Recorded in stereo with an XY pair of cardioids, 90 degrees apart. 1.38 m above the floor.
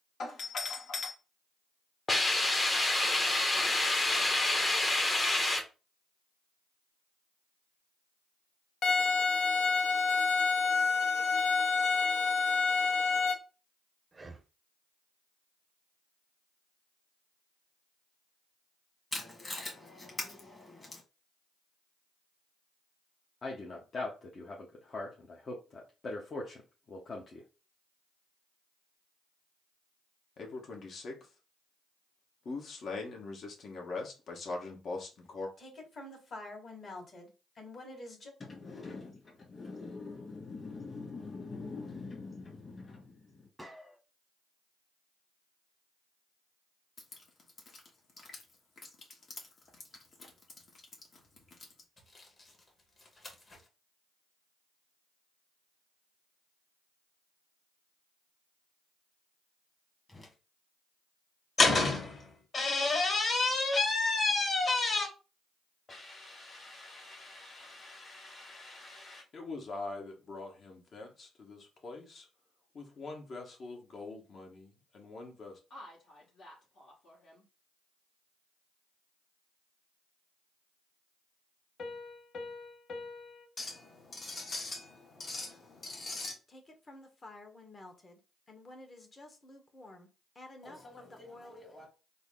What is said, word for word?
I do not doubt that you have a good heart, and I hope that better fortune will come to you. April twenty-sixth. Booth slain in resisting arrest by Sergeant Boston Corp. Take it from the fire when melted, and when it is just... It was I that brought him thence to this place, with one vessel of gold money, and one vessel... I tied that paw for him. Take it from the fire when melted, and when it is just lukewarm, add enough oh, of the oil...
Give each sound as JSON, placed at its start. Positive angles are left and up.
{"t": 0.2, "sound": "a doorbell", "azimuth_deg": 65, "distance_m": 1.2}
{"t": 2.1, "sound": "a hiss", "azimuth_deg": 30, "distance_m": 1.0}
{"t": 8.8, "sound": "a violin", "azimuth_deg": 60, "distance_m": 0.8}
{"t": 14.1, "sound": "breathing", "azimuth_deg": -30, "distance_m": 0.6}
{"t": 19.1, "sound": "tape being pulled", "azimuth_deg": 20, "distance_m": 1.5}
{"t": 23.4, "sound": "a man speaking", "azimuth_deg": 40, "distance_m": 0.9}
{"t": 30.4, "sound": "a man speaking", "azimuth_deg": 60, "distance_m": 1.3}
{"t": 35.6, "sound": "a woman speaking", "azimuth_deg": 45, "distance_m": 2.0}
{"t": 38.4, "sound": "a sliding door", "azimuth_deg": 30, "distance_m": 2.0}
{"t": 43.6, "sound": "a gunshot", "azimuth_deg": -5, "distance_m": 0.9}
{"t": 47.0, "sound": "dripping", "azimuth_deg": 45, "distance_m": 1.2}
{"t": 52.0, "sound": "sawing", "azimuth_deg": 35, "distance_m": 1.5}
{"t": 60.1, "sound": "a whoosh", "azimuth_deg": 15, "distance_m": 1.3}
{"t": 61.6, "sound": "a door slam", "azimuth_deg": 45, "distance_m": 2.0}
{"t": 65.9, "sound": "a hiss", "azimuth_deg": 40, "distance_m": 2.0}
{"t": 69.3, "sound": "a man speaking", "azimuth_deg": 50, "distance_m": 1.4}
{"t": 75.7, "sound": "a woman speaking", "azimuth_deg": 50, "distance_m": 1.6}
{"t": 81.8, "sound": "a piano", "azimuth_deg": 50, "distance_m": 0.9}
{"t": 83.6, "sound": "a clink", "azimuth_deg": 45, "distance_m": 1.2}
{"t": 86.5, "sound": "a woman speaking", "azimuth_deg": 30, "distance_m": 1.1}
{"t": 90.6, "sound": "a microwave", "azimuth_deg": 30, "distance_m": 1.9}